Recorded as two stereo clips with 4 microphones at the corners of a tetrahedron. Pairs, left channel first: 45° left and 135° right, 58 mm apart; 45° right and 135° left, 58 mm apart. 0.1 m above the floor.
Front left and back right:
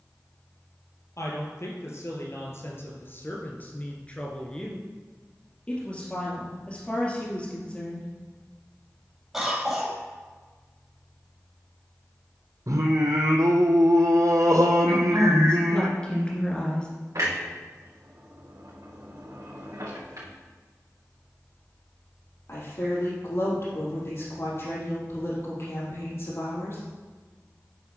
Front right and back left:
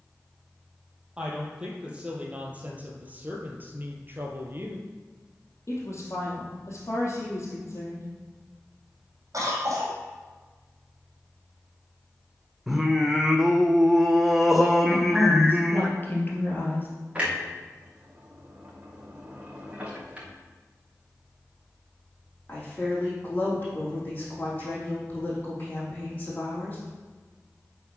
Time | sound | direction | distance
1.2 | a woman speaking | 65° left | 2.5 m
5.7 | a woman speaking | 20° right | 2.5 m
9.3 | a cough | 145° left | 2.5 m
12.7 | singing | 135° right | 1.0 m
14.9 | a woman speaking | 20° right | 2 m
17.1 | a clunk | 160° right | 3 m
22.5 | a woman speaking | 15° left | 4 m